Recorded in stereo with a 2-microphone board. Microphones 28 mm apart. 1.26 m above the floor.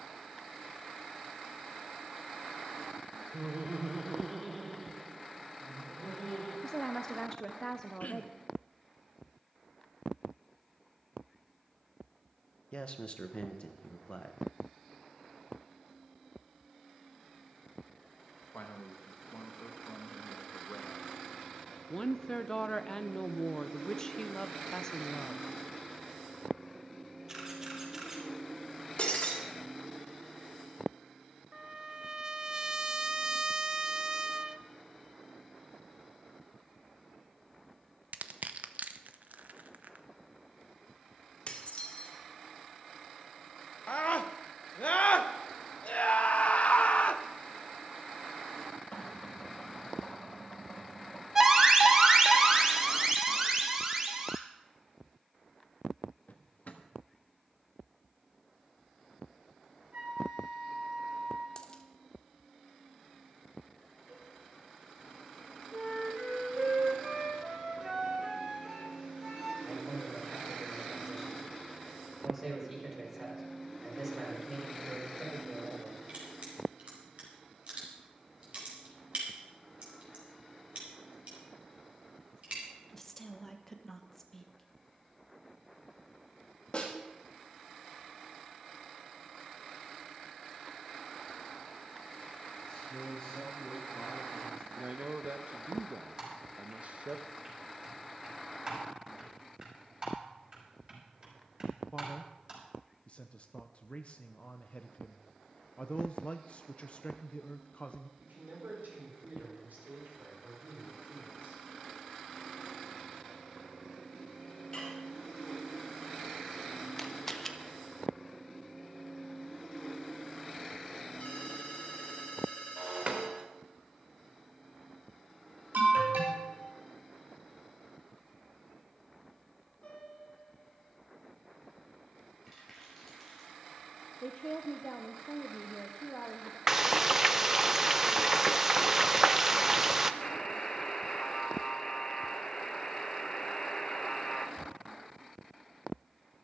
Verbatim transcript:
What's the guy must have asked you a thousand already? Yes, Mister Pennington, he replied. Finally, one-third son and the rest. One fair daughter and no more, the which he loved passing well. Conseil was eager to accept, and this time the Canadian courier quickly drew a letterboard. Still I could not speak. Sure himself no father had. And I know that to do that, I must settle. Father, he sent his thoughts racing on ahead of him. Are those lights which are striking the earth causing... You can never obtain freedom from stage fright by reading the treatise. They trailed me down and fooled me here two hours ago.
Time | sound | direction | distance
3.3 | laughter | 50° right (ahead or behind) | 0.6 m
6.6 | a woman speaking | 25° left (ahead or behind) | 0.6 m
8.0 | throat clearing | 55° left (ahead or behind) | 0.7 m
12.7 | a man speaking | 40° left (ahead or behind) | 1.2 m
18.5 | a man speaking | 80° left | 1.4 m
21.9 | a woman speaking | 25° left (ahead or behind) | 0.7 m
27.3 | a camera shutter | 25° right (ahead or behind) | 6 m
29.0 | breaking glass | 40° left (ahead or behind) | 2.5 m
31.5 | a trumpet | 20° right (ahead or behind) | 0.5 m
38.1 | crushing | 65° right (ahead or behind) | 0.7 m
41.5 | dishes clattering | 40° left (ahead or behind) | 1.9 m
43.9 | a scream | 50° left (ahead or behind) | 0.8 m
48.9 | knocking | 45° left (ahead or behind) | 6.5 m
51.4 | an alarm | 20° right (ahead or behind) | 1.5 m
56.3 | a drawer | 55° left (ahead or behind) | 1.2 m
59.9 | a flute | 60° right (ahead or behind) | 8.5 m
61.6 | a dropped coin | 30° left (ahead or behind) | 1.1 m
64.1 | a cowbell | 85° right | 4.5 m
65.7 | a flute | 30° right (ahead or behind) | 4.5 m
69.7 | a man speaking | 20° right (ahead or behind) | 4 m
76.1 | crushing | 50° right (ahead or behind) | 4.5 m
82.9 | a woman speaking | 15° left (ahead or behind) | 1.4 m
86.7 | a snare drum | 40° left (ahead or behind) | 2.5 m
92.6 | a man speaking | 20° left (ahead or behind) | 6.5 m
94.8 | a man speaking | 50° right (ahead or behind) | 0.8 m
96.2 | typing on a keyboard | 35° right (ahead or behind) | 6 m
101.9 | a man speaking | 50° left (ahead or behind) | 0.6 m
108.2 | a man speaking | 80° right | 5 m
114.7 | dishes clattering | 30° left (ahead or behind) | 4.5 m
117.0 | a camera shutter | 10° left (ahead or behind) | 1.0 m
121.2 | a ringtone | 45° left (ahead or behind) | 4 m
122.8 | breaking glass | 45° right (ahead or behind) | 1.2 m
125.7 | an alarm | 80° right | 3 m
129.8 | a piano | 45° left (ahead or behind) | 3.5 m
132.5 | a rattle | 5° left (ahead or behind) | 5.5 m
134.2 | a woman speaking | 40° left (ahead or behind) | 0.8 m
136.7 | frying | 10° right (ahead or behind) | 0.6 m
140.2 | a buzzer | 30° left (ahead or behind) | 1.1 m
144.6 | a camera shutter | 30° left (ahead or behind) | 0.8 m